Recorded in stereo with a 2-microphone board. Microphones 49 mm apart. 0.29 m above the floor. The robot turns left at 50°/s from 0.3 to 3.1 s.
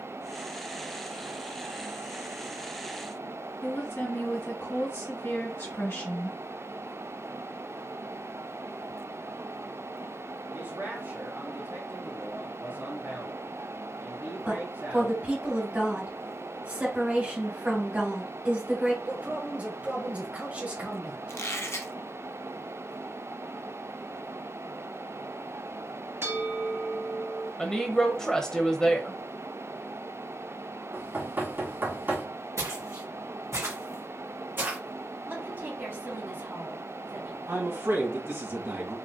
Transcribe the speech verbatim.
He looked at me with a cold, severe expression. His rapture on detecting the law was unbounded, and he breaks out. For the people of God, separation from God is the great... Your problems are problems of conscious conduct. A Negro trusted was there. Let them take their silliness home, said he. I'm afraid that this is a diagram.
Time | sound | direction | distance
3.6 | a woman speaking | 40° left (ahead or behind) | 1.6 m
10.5 | a man speaking | 45° right (ahead or behind) | 2.5 m
14.4 | a woman speaking | 30° right (ahead or behind) | 2 m
19.0 | a man speaking | 25° right (ahead or behind) | 1.0 m
21.3 | a squeak | 65° left (ahead or behind) | 0.7 m
26.2 | a bell | 60° right (ahead or behind) | 2.5 m
27.6 | a woman speaking | 10° left (ahead or behind) | 1.0 m
30.9 | knocking | 40° right (ahead or behind) | 2.0 m
32.6 | footsteps | 80° right | 1.8 m
35.3 | a woman speaking | 50° right (ahead or behind) | 2.5 m
37.5 | a man speaking | 50° right (ahead or behind) | 1.9 m